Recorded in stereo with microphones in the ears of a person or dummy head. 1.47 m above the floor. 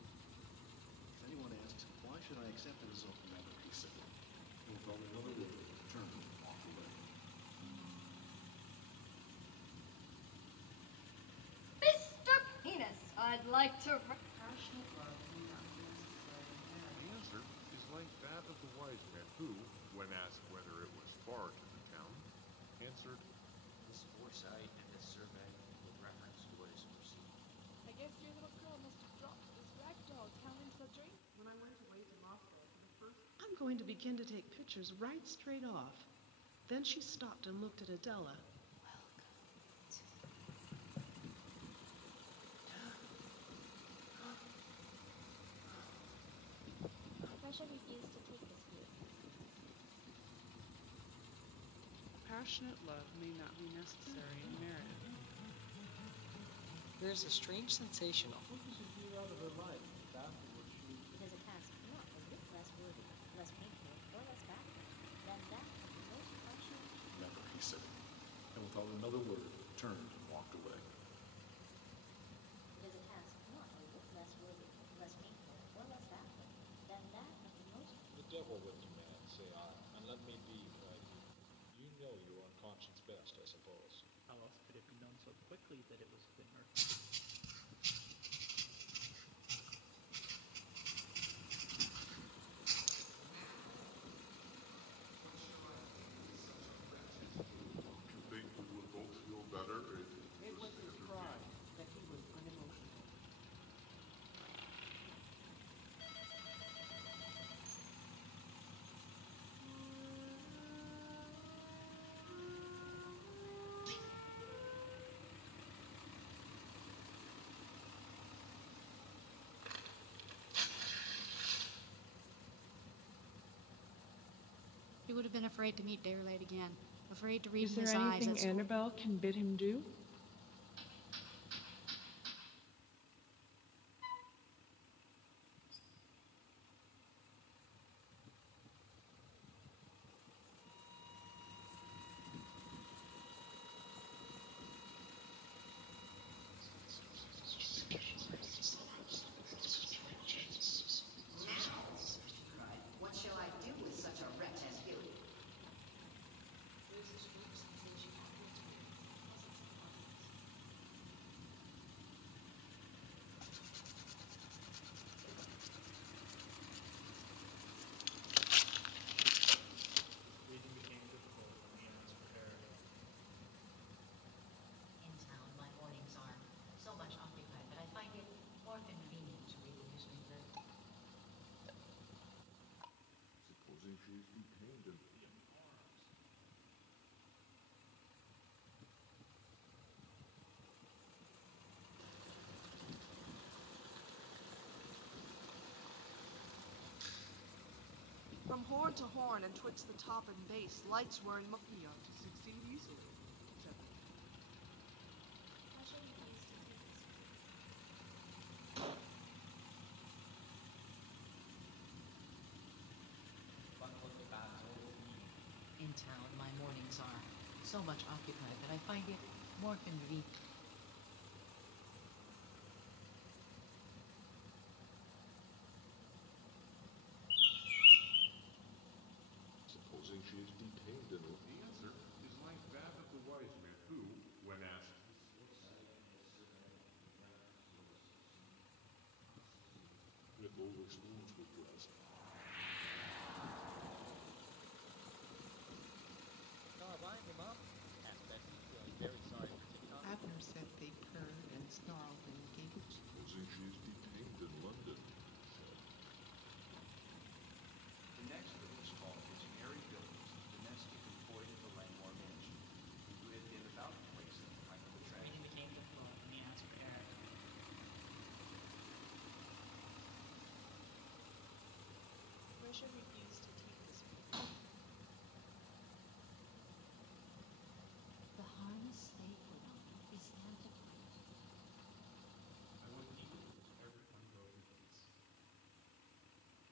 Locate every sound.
1.1 s a man speaking: 75° left (ahead or behind), 3 m; by 3.1 s 55° left (ahead or behind), 2 m
3.2 s a man speaking: 70° left (ahead or behind), 5 m
7.6 s a ringtone: 60° right (ahead or behind), 2 m
11.8 s a shout: 40° left (ahead or behind), 0.9 m
14.2 s a woman speaking: centre (ahead or behind), 8 m
17.0 s a man speaking: 15° right (ahead or behind), 1.2 m
23.9 s a man speaking: 65° left (ahead or behind), 3 m
27.9 s a woman speaking: 30° left (ahead or behind), 1.3 m
31.3 s a woman speaking: 80° right, 1.8 m
33.4 s a woman speaking: 65° right (ahead or behind), 1.0 m
38.8 s whispering: 40° left (ahead or behind), 1.3 m
40.2 s knocking: 15° left (ahead or behind), 1.4 m
42.6 s a gasp: 15° left (ahead or behind), 3 m
47.4 s a woman speaking: 20° right (ahead or behind), 0.6 m
52.1 s a woman speaking: 45° left (ahead or behind), 0.8 m
54.0 s a piano: 35° left (ahead or behind), 0.8 m
57.0 s a man speaking: 60° left (ahead or behind), 1.0 m
58.5 s a man speaking: 25° right (ahead or behind), 2.5 m
61.1 s a woman speaking: 45° left (ahead or behind), 1.4 m
67.1 s a man speaking: 75° left (ahead or behind), 3 m
72.8 s a woman speaking: 30° left (ahead or behind), 4.5 m
78.1 s a man speaking: 30° right (ahead or behind), 1.9 m
84.3 s a man speaking: 40° right (ahead or behind), 1.0 m
86.8 s writing: 55° right (ahead or behind), 1.7 m
93.1 s a man speaking: 85° right, 9 m
97.9 s a man speaking: centre (ahead or behind), 4 m
100.4 s a woman speaking: 15° left (ahead or behind), 3 m
104.3 s a dropped coin: 45° right (ahead or behind), 2.5 m
106.0 s a ringtone: 80° left, 2.5 m
107.7 s dishes clattering: 40° right (ahead or behind), 3.5 m
109.6 s a flute: 30° right (ahead or behind), 7.5 m
113.9 s a clunk: 70° right (ahead or behind), 3 m
119.6 s tearing paper: 70° right (ahead or behind), 3.5 m
125.1 s a woman speaking: 75° right (ahead or behind), 0.6 m
127.6 s a woman speaking: 5° left (ahead or behind), 0.8 m
130.8 s hammering: 60° right (ahead or behind), 4.5 m
134.0 s a flute: 60° left (ahead or behind), 0.8 m
135.7 s a rattle: 10° left (ahead or behind), 2.5 m
140.6 s a violin: 30° right (ahead or behind), 8 m
146.6 s whispering: 45° right (ahead or behind), 1.9 m
151.3 s a man speaking: 70° right (ahead or behind), 7 m
156.9 s a man speaking: 85° right, 5.5 m
163.4 s tearing paper: 45° left (ahead or behind), 0.5 m
170.2 s a man speaking: 80° right, 3.5 m
175.0 s a woman speaking: centre (ahead or behind), 7 m
180.5 s ticking: 15° right (ahead or behind), 1.1 m
183.4 s a man speaking: 70° left (ahead or behind), 1.3 m
185.1 s a man speaking: 75° right (ahead or behind), 3.5 m
192.0 s boiling: 70° right (ahead or behind), 2.5 m
197.0 s chewing: 70° right (ahead or behind), 9.5 m
198.5 s a woman speaking: 80° right, 0.6 m
201.7 s a woman speaking: 60° right (ahead or behind), 0.6 m
205.7 s a woman speaking: 70° right (ahead or behind), 3.5 m
208.8 s a gunshot: 25° right (ahead or behind), 0.5 m
213.8 s a man speaking: 35° left (ahead or behind), 8 m
215.8 s a woman speaking: 80° left, 1.0 m
220.3 s a finger snap: 45° right (ahead or behind), 8 m
227.3 s a bird: 50° left (ahead or behind), 0.6 m
229.7 s a man speaking: 35° left (ahead or behind), 1.9 m
231.5 s a man speaking: 55° right (ahead or behind), 2.5 m
235.0 s a man speaking: 45° right (ahead or behind), 9.5 m
240.4 s a man speaking: 80° left, 4.5 m
242.0 s a whoosh: 10° right (ahead or behind), 2.5 m
246.8 s a man speaking: 20° right (ahead or behind), 0.8 m
250.0 s a woman speaking: 40° left (ahead or behind), 1.6 m
252.9 s a man speaking: 70° right (ahead or behind), 2 m
258.2 s a man speaking: 15° right (ahead or behind), 3.5 m
265.0 s a man speaking: 70° right (ahead or behind), 2.5 m
272.6 s a woman speaking: 80° left, 2.5 m
274.3 s a gunshot: 20° right (ahead or behind), 1.3 m
278.4 s a woman speaking: 75° left (ahead or behind), 1.7 m
282.8 s a man speaking: 40° right (ahead or behind), 6.5 m